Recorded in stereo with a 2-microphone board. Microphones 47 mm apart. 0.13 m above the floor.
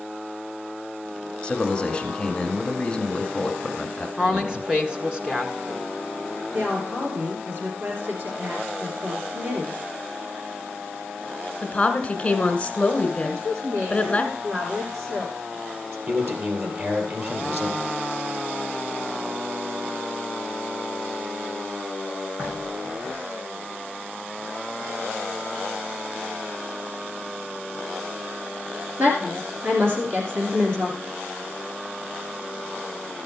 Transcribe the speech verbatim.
Civilization came in with a reasonably full equipment at the Calling beginning. space will scatter food. The Alcalde is requested to act for twelve minutes. The poverty came on slowly then, but it left. He looked at me with an air of infinite resentment. Let her. I mustn't get sentimental.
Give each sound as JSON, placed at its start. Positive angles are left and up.
{"t": 1.4, "sound": "a man speaking", "side_deg": 20, "distance_m": 1.1}
{"t": 4.2, "sound": "a woman speaking", "side_deg": -20, "distance_m": 1.3}
{"t": 6.5, "sound": "a woman speaking", "side_deg": -50, "distance_m": 3.0}
{"t": 11.6, "sound": "a woman speaking", "side_deg": 25, "distance_m": 1.3}
{"t": 13.2, "sound": "a woman speaking", "side_deg": -65, "distance_m": 4.5}
{"t": 16.1, "sound": "a man speaking", "side_deg": -40, "distance_m": 2.5}
{"t": 22.4, "sound": "knocking", "side_deg": -55, "distance_m": 6.5}
{"t": 29.0, "sound": "a woman speaking", "side_deg": -50, "distance_m": 2.5}